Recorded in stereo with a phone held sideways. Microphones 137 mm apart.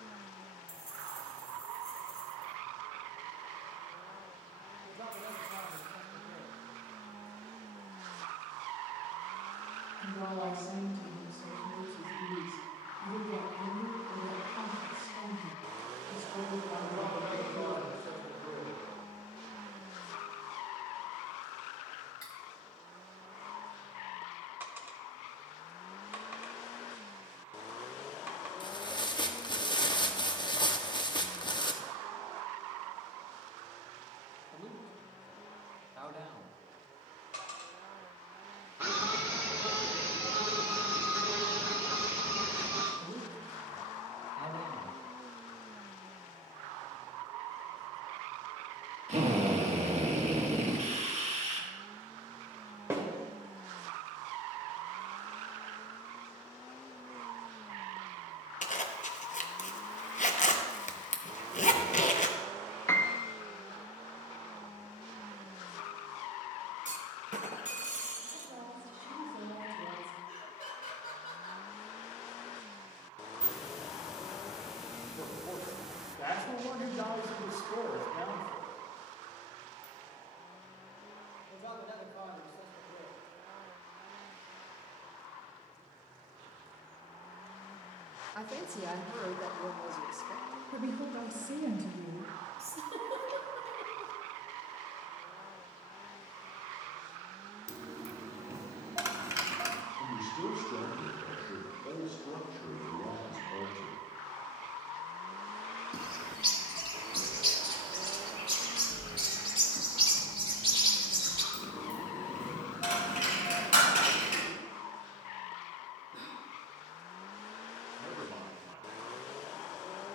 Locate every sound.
0.7 s keys jangling: 35° right (ahead or behind), 3.5 m
4.8 s a man speaking: 85° right, 1.1 m
10.0 s a woman speaking: 20° left (ahead or behind), 3.5 m
16.8 s a man speaking: 20° right (ahead or behind), 3.5 m
22.2 s cutlery clinking: 25° left (ahead or behind), 1.4 m
24.6 s a dropped coin: 15° right (ahead or behind), 0.9 m
28.6 s tearing paper: 35° left (ahead or behind), 0.6 m
34.5 s a man speaking: 5° right (ahead or behind), 1.1 m
37.3 s a dropped coin: 65° left (ahead or behind), 2.5 m
38.8 s a scream: 15° right (ahead or behind), 0.6 m
43.0 s a man speaking: 40° right (ahead or behind), 1.5 m
49.1 s a drill: 50° right (ahead or behind), 1.3 m
52.9 s a snare drum: 20° right (ahead or behind), 1.7 m
58.6 s a zipper: 65° left (ahead or behind), 0.7 m
62.9 s a piano: 20° left (ahead or behind), 0.9 m
66.8 s a clunk: 65° right (ahead or behind), 0.7 m
68.3 s a woman speaking: 70° right (ahead or behind), 2 m
70.3 s laughter: 85° left, 3 m
73.4 s a hiss: 5° right (ahead or behind), 0.6 m
75.2 s a man speaking: 25° left (ahead or behind), 1.7 m
79.8 s a ringtone: 40° left (ahead or behind), 2 m
81.5 s a man speaking: 65° left (ahead or behind), 1.9 m
88.3 s a woman speaking: 5° right (ahead or behind), 0.8 m
90.7 s a woman speaking: 70° right (ahead or behind), 0.9 m
92.6 s a giggle: 50° right (ahead or behind), 0.9 m
97.7 s a dropped coin: 20° right (ahead or behind), 0.8 m
100.0 s a man speaking: 35° left (ahead or behind), 3.5 m
105.9 s a bird: 35° right (ahead or behind), 1.3 m
111.5 s a dropped coin: 65° left (ahead or behind), 3.5 m
116.1 s a cough: 80° left, 4 m
118.0 s a man speaking: 20° right (ahead or behind), 1.9 m